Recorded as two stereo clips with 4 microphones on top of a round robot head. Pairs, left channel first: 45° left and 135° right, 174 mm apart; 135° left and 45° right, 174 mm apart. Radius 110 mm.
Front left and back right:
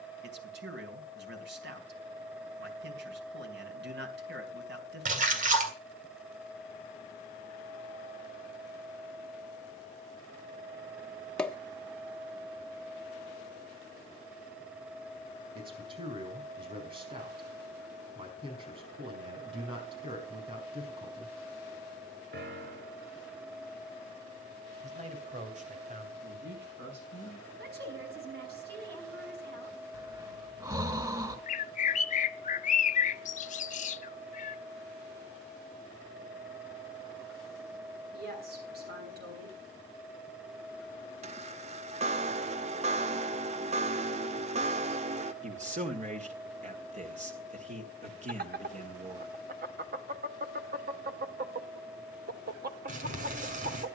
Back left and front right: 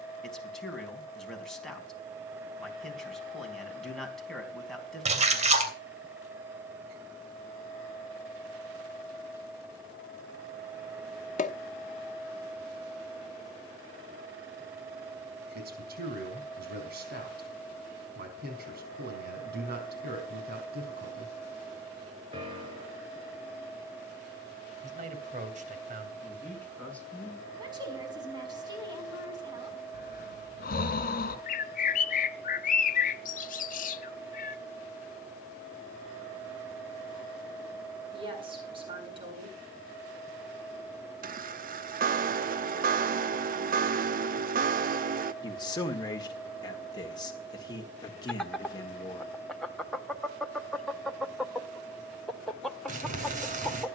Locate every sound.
0.2 s a man speaking: 140° right, 4 m
5.0 s a splash: 95° right, 2.5 m
11.4 s a pop: 130° left, 1.1 m
15.6 s a man speaking: 75° right, 5 m
22.3 s a piano: 105° right, 2.5 m
24.8 s a man speaking: 90° right, 3.5 m
26.2 s a man speaking: 145° right, 6 m
27.6 s a woman speaking: 110° right, 6 m
29.9 s breathing: 160° left, 2.5 m
31.5 s a bird: 90° left, 0.6 m
38.1 s a woman speaking: 105° right, 8 m
41.2 s a chime: 85° right, 0.6 m
45.4 s a man speaking: 165° right, 1.8 m
48.3 s laughter: 140° right, 1.7 m
52.9 s crumpling: 90° right, 3.5 m